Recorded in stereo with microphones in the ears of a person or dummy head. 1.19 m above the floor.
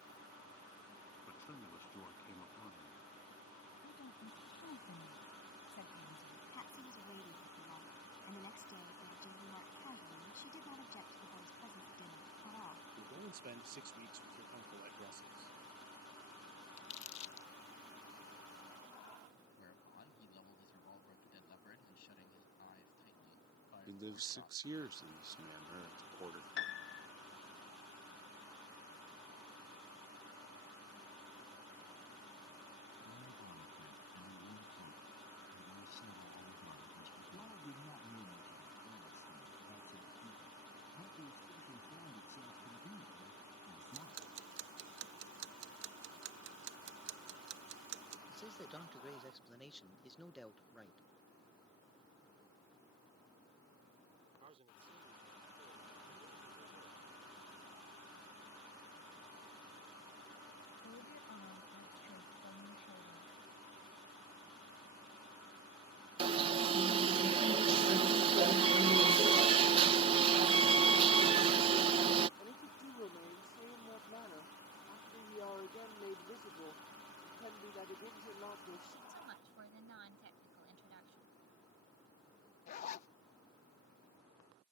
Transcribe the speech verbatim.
A tremulous joy came upon him. "I don't know them," said Pansy. Patsy was waiting for the light, and the next day Betty remarked casually that she did not object to the boys' presence at dinner at all. "You'll go and spend six weeks with your uncle at Brussels." Whereupon he leveled his revolver at the dead leopard and shutting his eyes tightly. He lived six years in this manner at the quarter. He says that Doctor Gray's explanation is no doubt right. So much for the non-technical introduction.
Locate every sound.
1.3 s a man speaking: 15° left (ahead or behind)
3.8 s a woman speaking: 65° left (ahead or behind)
6.5 s a woman speaking: 20° left (ahead or behind)
13.0 s a man speaking: 45° right (ahead or behind)
16.8 s crumpling: 40° left (ahead or behind)
19.6 s a man speaking: 55° left (ahead or behind)
23.9 s a man speaking: 20° right (ahead or behind)
26.6 s a piano: 65° left (ahead or behind)
33.0 s a man speaking: 80° left
37.3 s a man speaking: 15° left (ahead or behind)
43.8 s ticking: 65° right (ahead or behind)
48.3 s a man speaking: centre (ahead or behind)
54.4 s a man speaking: 35° right (ahead or behind)
60.8 s a woman speaking: 65° left (ahead or behind)
66.2 s an alarm: 30° right (ahead or behind)
72.4 s a woman speaking: 30° left (ahead or behind)
79.1 s a woman speaking: 75° right (ahead or behind)
82.7 s a zipper: 45° left (ahead or behind)